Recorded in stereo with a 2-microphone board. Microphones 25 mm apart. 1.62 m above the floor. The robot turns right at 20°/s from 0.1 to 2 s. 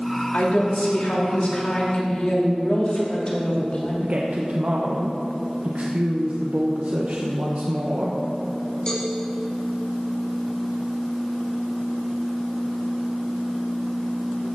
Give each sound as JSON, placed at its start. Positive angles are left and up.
{"t": 0.3, "sound": "a woman speaking", "azimuth_deg": 100, "distance_m": 3.0}
{"t": 4.0, "sound": "a woman speaking", "side_deg": -65, "distance_m": 1.0}
{"t": 8.9, "sound": "a cowbell", "side_deg": 35, "distance_m": 3.0}